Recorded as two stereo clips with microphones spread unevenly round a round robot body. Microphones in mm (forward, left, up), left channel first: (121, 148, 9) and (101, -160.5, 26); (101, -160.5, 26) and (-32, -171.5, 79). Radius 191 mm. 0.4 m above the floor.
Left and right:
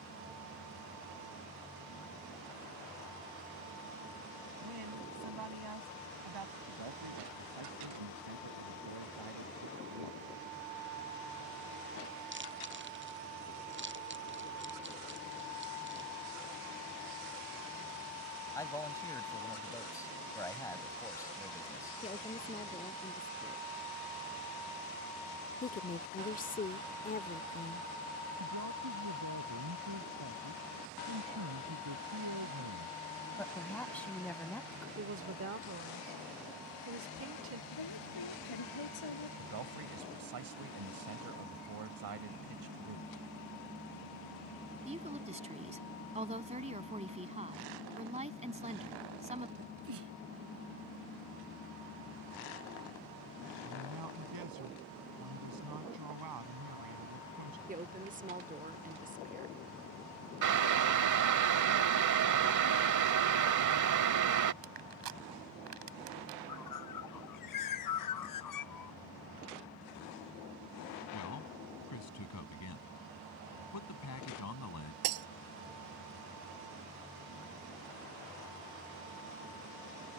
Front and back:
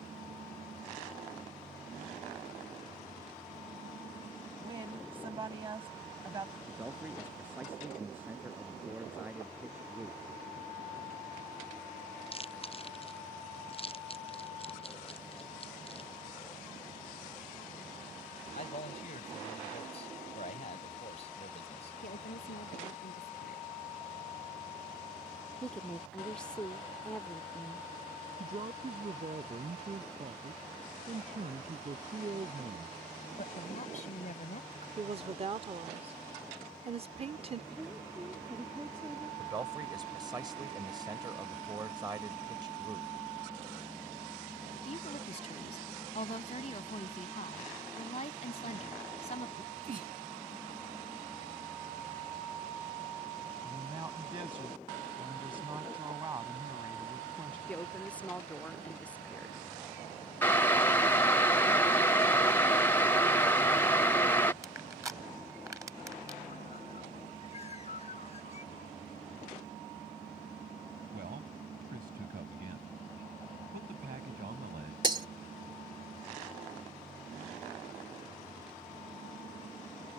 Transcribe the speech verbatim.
When somebody asked about the belfry that's precisely in the center of the four-sided pitched roof. I volunteered for one of the boats, where I had, of course, no business. He opened his mouth and disappeared. He could make others see everything. He dropped his revolver into his pocket and turned to the two old men. But perhaps you never met him. He was without arms, and his painted and outside. The belfry is precisely in the center of the four-sided pitched roof. Eucalyptus trees, although thirty or forty feet high, are lithe and slender. Some of them. In the mountain desert, one does not throw out a narrator with questions. He opened the small door and disappeared.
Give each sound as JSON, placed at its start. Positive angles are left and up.
{"t": 4.6, "sound": "a woman speaking", "azimuth_deg": -115}
{"t": 6.7, "sound": "a man speaking", "azimuth_deg": -100}
{"t": 12.3, "sound": "chewing", "azimuth_deg": -40}
{"t": 18.5, "sound": "a man speaking", "azimuth_deg": 5}
{"t": 22.0, "sound": "a woman speaking", "azimuth_deg": 15}
{"t": 25.6, "sound": "a woman speaking", "azimuth_deg": 45}
{"t": 28.4, "sound": "a man speaking", "azimuth_deg": -135}
{"t": 33.4, "sound": "a woman speaking", "azimuth_deg": 0}
{"t": 35.0, "sound": "a woman speaking", "azimuth_deg": -120}
{"t": 37.7, "sound": "a woman speaking", "azimuth_deg": 110}
{"t": 39.4, "sound": "a man speaking", "azimuth_deg": -105}
{"t": 44.9, "sound": "a woman speaking", "azimuth_deg": -25}
{"t": 49.6, "sound": "a sneeze", "azimuth_deg": -135}
{"t": 53.6, "sound": "a man speaking", "azimuth_deg": -115}
{"t": 57.7, "sound": "a woman speaking", "azimuth_deg": -40}
{"t": 60.4, "sound": "boiling", "azimuth_deg": -65}
{"t": 64.6, "sound": "crushing", "azimuth_deg": -100}
{"t": 66.5, "sound": "a bird", "azimuth_deg": 70}
{"t": 71.1, "sound": "a man speaking", "azimuth_deg": 130}
{"t": 75.0, "sound": "breaking glass", "azimuth_deg": -120}